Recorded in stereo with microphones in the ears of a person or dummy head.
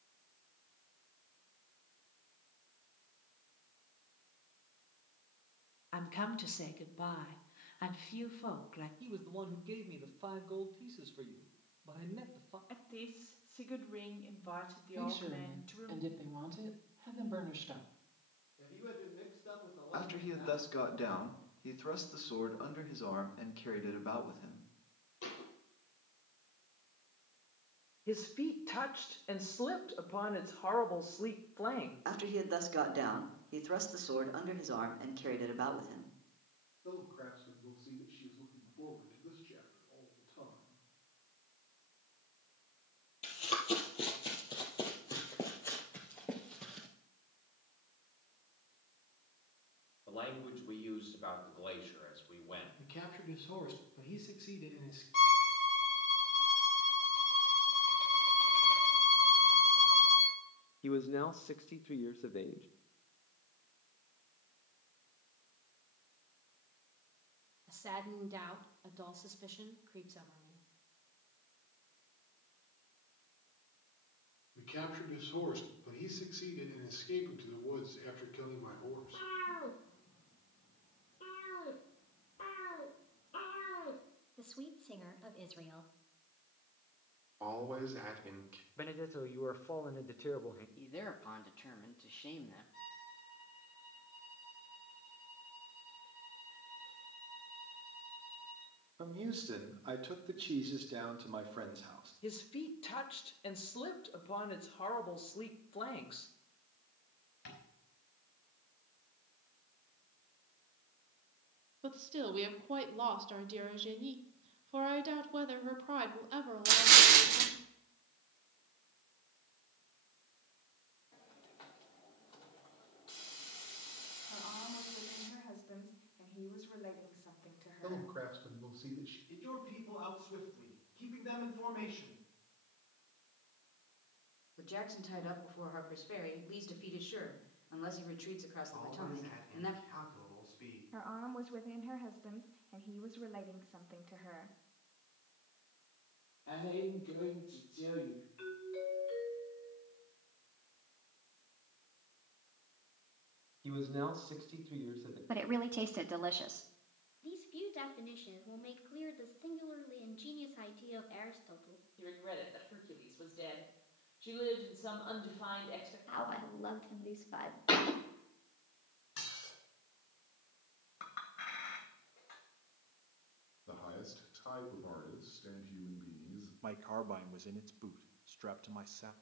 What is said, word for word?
I'm come to say goodbye, and few folk like... He was the one who gave me the five gold pieces for you. But I met the five... At this, Sigurd Ring invited the old men to remove... And if they want it, have them burnished up. After he had thus got down, he thrust the sword under his arm and carried it about with him. His feet touched and slipped upon its horrible sleek flame. After he had thus got down, he thrust the sword under his arm and carried it about with him. Fellow craftsmen will see that she is looking forward to this chapter all the time. The language we used about the glacier as we went. We captured his horse, but he succeeded in his... He was now sixty-three years of age. A saddening doubt, a dull suspicion creeps over me. We captured his horse, but he succeeded in escaping to the woods after killing my horse. The sweet singer of Israel. Always at ink. Benedetto, you are fallen into terrible hands. He thereupon determined to shame them. From Houston, I took the cheeses down to my friend's house. His feet touched and slipped upon its horrible sleek flanks. But still we have quite lost our dear Eugenie, for I doubt whether her pride will ever allow her to... Her arm was within her husband's, and he was relating something to her. Fellow craftsmen will see that she... Get your people out swiftly, keeping them in formation. With Jackson tied up before Harper's Ferry, Lee's defeat is sure, unless he retreats across the Potomac. And that calculable speed. Her arm was within her husband's, and he was relating something to her. I am going to tell you. He was now sixty-three years of age. But it really tasted delicious. These few definitions will make clear the singularly ingenious idea of Aristotle. He regretted that Hercules was dead. She lived in some undefined expectation. How I loved him these five. The highest type of artist and human being is... My carbine was in its boot, strapped to my saddle.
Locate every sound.
5.9 s a woman speaking: 50° left (ahead or behind), 1.6 m
9.0 s a man speaking: 25° right (ahead or behind), 1.6 m
12.7 s a woman speaking: 10° left (ahead or behind), 3 m
14.9 s a woman speaking: 20° right (ahead or behind), 2.5 m
18.6 s a man speaking: 65° left (ahead or behind), 4.5 m
19.9 s a man speaking: 75° left (ahead or behind), 2.0 m
25.2 s a thud: 75° left (ahead or behind), 7 m
28.1 s a woman speaking: 10° left (ahead or behind), 0.7 m
32.0 s a man speaking: 60° right (ahead or behind), 1.4 m
36.8 s a man speaking: 80° left, 5 m
43.2 s running footsteps: 40° left (ahead or behind), 3 m; by 46.9 s centre (ahead or behind), 3 m
50.1 s a man speaking: 35° left (ahead or behind), 4 m
52.8 s a man speaking: 55° left (ahead or behind), 2 m
55.1 s a violin: 75° left (ahead or behind), 4 m
60.8 s a man speaking: 40° left (ahead or behind), 0.7 m
67.7 s a woman speaking: 20° right (ahead or behind), 1.8 m
74.5 s a man speaking: 80° left, 5.5 m
79.0 s a cat meowing: 45° left (ahead or behind), 4 m
84.4 s a woman speaking: 5° left (ahead or behind), 1.6 m
87.4 s a man speaking: 10° right (ahead or behind), 3 m
88.8 s a man speaking: 15° left (ahead or behind), 1.0 m
90.8 s a man speaking: 20° left (ahead or behind), 0.8 m
92.7 s a violin: 85° left, 5.5 m
99.0 s a man speaking: 30° right (ahead or behind), 1.0 m
102.2 s a woman speaking: 30° left (ahead or behind), 1.9 m
107.5 s tapping: 75° left (ahead or behind), 4.5 m
111.8 s a woman speaking: 40° right (ahead or behind), 1.1 m
116.7 s an explosion: 50° right (ahead or behind), 0.8 m
121.1 s a hiss: 25° left (ahead or behind), 1.9 m
124.3 s a woman speaking: 60° left (ahead or behind), 4 m
127.8 s a man speaking: 25° right (ahead or behind), 3 m
129.3 s a man speaking: 70° left (ahead or behind), 7.5 m
134.6 s a woman speaking: 80° left, 2.5 m
138.7 s a man speaking: 85° left, 5.5 m
140.9 s a woman speaking: 5° right (ahead or behind), 0.7 m
146.5 s a man speaking: 75° left (ahead or behind), 4.5 m
148.4 s a doorbell: 85° left, 6 m
153.6 s a man speaking: 30° right (ahead or behind), 3 m
155.3 s a woman speaking: 15° right (ahead or behind), 0.8 m
157.2 s a woman speaking: 45° left (ahead or behind), 2.5 m
162.0 s a woman speaking: 35° left (ahead or behind), 3 m
166.1 s a woman speaking: 45° left (ahead or behind), 2 m
167.7 s a thud: 25° left (ahead or behind), 2 m
169.2 s dishes clattering: 75° left (ahead or behind), 5 m
171.0 s a clink: 55° left (ahead or behind), 2 m
173.7 s a man speaking: 80° left, 4 m
176.6 s a man speaking: 50° right (ahead or behind), 0.7 m